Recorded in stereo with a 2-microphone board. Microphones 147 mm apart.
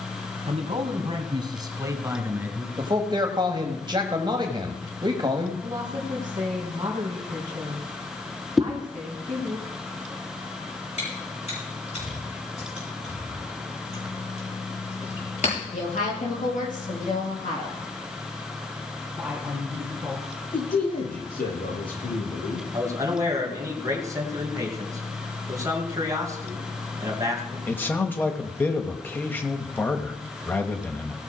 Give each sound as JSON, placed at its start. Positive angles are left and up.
{"t": 0.5, "sound": "a man speaking", "side_deg": -45, "distance_m": 2.0}
{"t": 2.8, "sound": "a man speaking", "side_deg": -30, "distance_m": 1.1}
{"t": 5.6, "sound": "a woman speaking", "side_deg": -30, "distance_m": 2.0}
{"t": 8.6, "sound": "a whoosh", "side_deg": 0, "distance_m": 1.4}
{"t": 11.0, "sound": "chewing", "side_deg": 50, "distance_m": 6.0}
{"t": 15.7, "sound": "a woman speaking", "side_deg": 60, "distance_m": 5.0}
{"t": 19.2, "sound": "a woman speaking", "side_deg": -10, "distance_m": 4.0}
{"t": 20.5, "sound": "a man speaking", "side_deg": 75, "distance_m": 8.0}
{"t": 22.7, "sound": "a man speaking", "side_deg": -25, "distance_m": 2.5}
{"t": 27.7, "sound": "a man speaking", "side_deg": 15, "distance_m": 1.1}